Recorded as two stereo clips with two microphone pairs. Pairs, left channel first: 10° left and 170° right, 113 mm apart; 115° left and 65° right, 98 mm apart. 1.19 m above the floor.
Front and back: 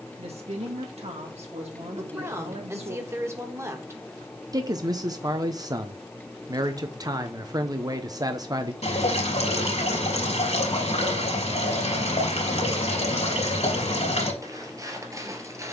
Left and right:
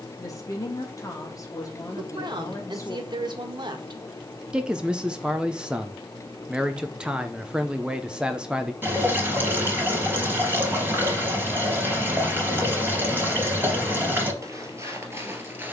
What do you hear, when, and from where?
0.2 s a woman speaking: 170° left, 2 m
2.0 s a woman speaking: 100° right, 1.5 m
4.5 s a man speaking: 145° right, 0.6 m
8.8 s dripping: 5° left, 3 m
14.4 s footsteps: 115° right, 1.9 m; by 15.7 s 125° right, 1.4 m